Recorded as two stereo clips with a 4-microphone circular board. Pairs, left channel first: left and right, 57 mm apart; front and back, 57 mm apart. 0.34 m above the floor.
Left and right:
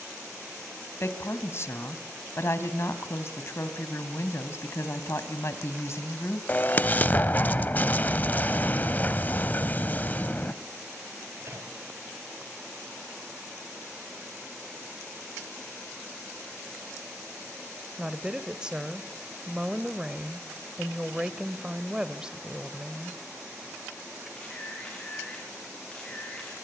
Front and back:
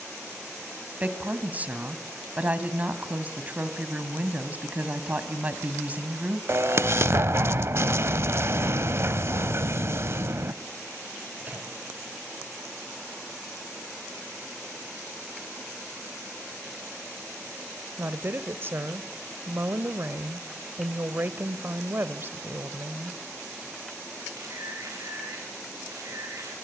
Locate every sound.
1.0 s a woman speaking: 120° left, 2 m
6.5 s an explosion: 145° left, 0.7 m
11.4 s a microwave: 120° right, 5 m
18.0 s a woman speaking: 160° right, 1.1 m
24.4 s a camera shutter: 165° left, 7 m